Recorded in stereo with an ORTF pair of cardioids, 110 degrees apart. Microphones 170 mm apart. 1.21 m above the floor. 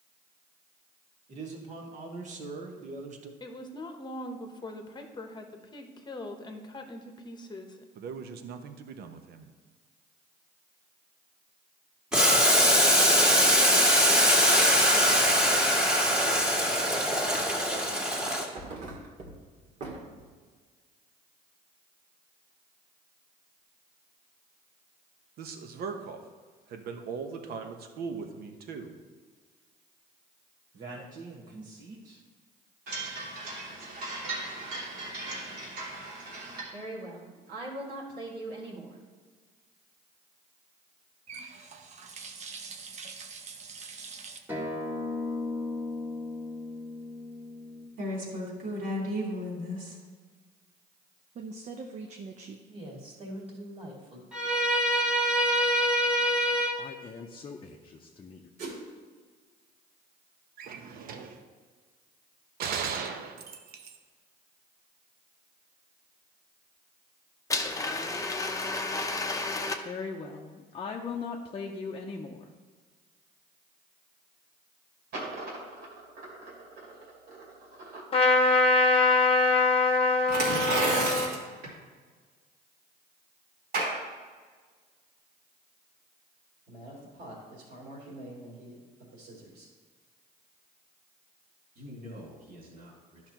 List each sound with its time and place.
1.3 s a man speaking: 45° right, 2.5 m; by 3.3 s 50° right, 1.0 m
3.4 s a woman speaking: 25° left, 1.1 m
8.0 s a man speaking: 70° right, 0.7 m
12.1 s boiling: 5° right, 1.7 m
18.6 s a thud: 45° right, 1.7 m
25.4 s a man speaking: 65° right, 1.1 m
30.7 s a man speaking: 50° right, 1.5 m
32.9 s a chime: 70° right, 3 m
36.7 s a woman speaking: 65° right, 1.9 m
41.3 s a running tap: 45° right, 0.8 m
44.5 s a guitar: 15° right, 1.9 m
48.0 s a woman speaking: 60° right, 3 m
51.4 s a woman speaking: 45° right, 0.7 m
52.7 s a woman speaking: 40° right, 2 m
54.3 s a violin: 5° right, 1.8 m
56.8 s a man speaking: 30° left, 0.6 m
58.6 s a whoosh: 65° right, 3 m
60.6 s a drawer: 65° right, 0.8 m
62.6 s a gunshot: 70° right, 0.7 m
67.5 s a blender: 20° left, 0.7 m
69.8 s a woman speaking: 35° left, 0.6 m
75.1 s a dropped coin: 70° right, 2.5 m
78.1 s a trumpet: 35° left, 0.9 m
80.3 s tearing paper: 65° right, 2.5 m
83.7 s a clap: 65° right, 3.5 m
86.7 s a man speaking: 70° right, 3 m
91.8 s a man speaking: 55° right, 3 m